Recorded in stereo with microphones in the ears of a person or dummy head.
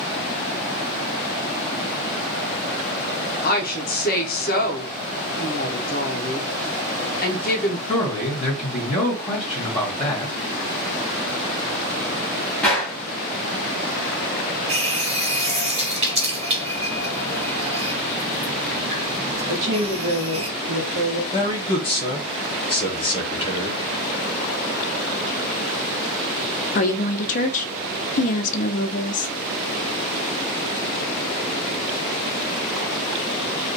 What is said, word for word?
I should say so, murmured dryly, and given... Surely there can be no question about that. Very good, sir, said the secretary. Are you going to church? He asked in a low voice.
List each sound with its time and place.
3.4 s a woman speaking: 40° left (ahead or behind), 0.7 m
7.9 s a man speaking: 20° left (ahead or behind), 1.0 m
12.6 s a gunshot: centre (ahead or behind), 0.8 m
14.7 s a running tap: 40° right (ahead or behind), 1.4 m
19.5 s a woman speaking: 60° right (ahead or behind), 1.0 m
21.3 s a man speaking: 25° left (ahead or behind), 0.9 m
26.8 s a woman speaking: 45° left (ahead or behind), 0.5 m